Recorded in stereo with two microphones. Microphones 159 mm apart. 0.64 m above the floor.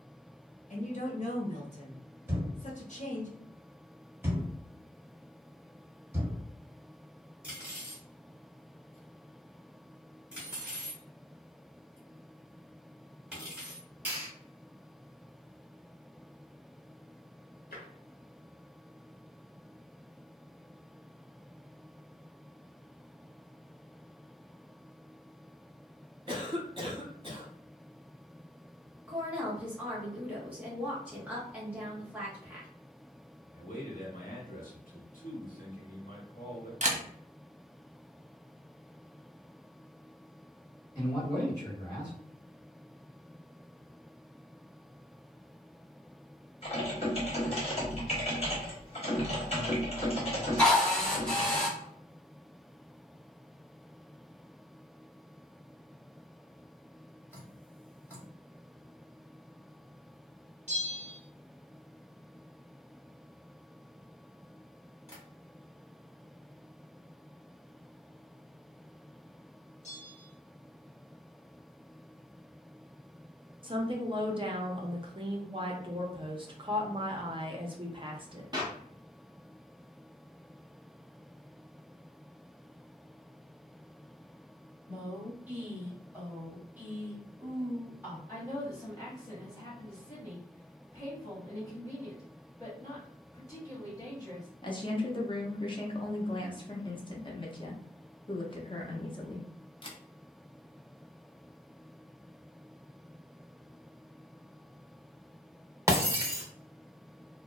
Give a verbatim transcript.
And you don't know Milton. Such a change. Coronel put his arm in Udo's and walked him up and down the flagged path. I waited at my address until two, thinking you might call it. In what way, Trigger asked? Something low down on the clean white doorpost caught my eye as we passed it. Mo, E, O, E, ooh, ah. I know that some accident has happened to Sydney. Painful and inconvenient, but not particularly dangerous. As she entered the room, Grushenka only glanced for an instant at Mitya, who looked at her uneasily.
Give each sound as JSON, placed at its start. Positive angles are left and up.
{"t": 0.7, "sound": "a woman speaking", "side_deg": 50, "distance_m": 0.9}
{"t": 2.3, "sound": "a thud", "side_deg": -15, "distance_m": 1.2}
{"t": 7.4, "sound": "cutlery clinking", "side_deg": -5, "distance_m": 1.4}
{"t": 14.1, "sound": "a clap", "side_deg": -10, "distance_m": 1.2}
{"t": 17.7, "sound": "tapping", "side_deg": 75, "distance_m": 1.0}
{"t": 26.3, "sound": "a cough", "side_deg": -30, "distance_m": 0.7}
{"t": 29.1, "sound": "a woman speaking", "side_deg": -10, "distance_m": 1.0}
{"t": 33.5, "sound": "a man speaking", "side_deg": 60, "distance_m": 1.1}
{"t": 36.8, "sound": "a camera shutter", "side_deg": -50, "distance_m": 0.6}
{"t": 41.0, "sound": "a man speaking", "side_deg": 20, "distance_m": 1.4}
{"t": 46.6, "sound": "typing on a keyboard", "side_deg": 40, "distance_m": 1.2}
{"t": 50.6, "sound": "a drill", "side_deg": 5, "distance_m": 1.2}
{"t": 57.3, "sound": "dripping", "side_deg": -10, "distance_m": 1.4}
{"t": 60.7, "sound": "a bell", "side_deg": -45, "distance_m": 1.1}
{"t": 65.1, "sound": "tapping", "side_deg": 40, "distance_m": 1.5}
{"t": 69.8, "sound": "a bell", "side_deg": 50, "distance_m": 0.9}
{"t": 73.6, "sound": "a woman speaking", "side_deg": -30, "distance_m": 0.6}
{"t": 78.5, "sound": "a clap", "side_deg": -25, "distance_m": 0.7}
{"t": 84.9, "sound": "a woman speaking", "side_deg": -10, "distance_m": 1.6}
{"t": 88.3, "sound": "a woman speaking", "side_deg": 25, "distance_m": 1.3}
{"t": 94.6, "sound": "a woman speaking", "side_deg": 30, "distance_m": 0.6}
{"t": 99.8, "sound": "a camera shutter", "side_deg": 35, "distance_m": 0.5}
{"t": 105.9, "sound": "breaking glass", "side_deg": -20, "distance_m": 0.7}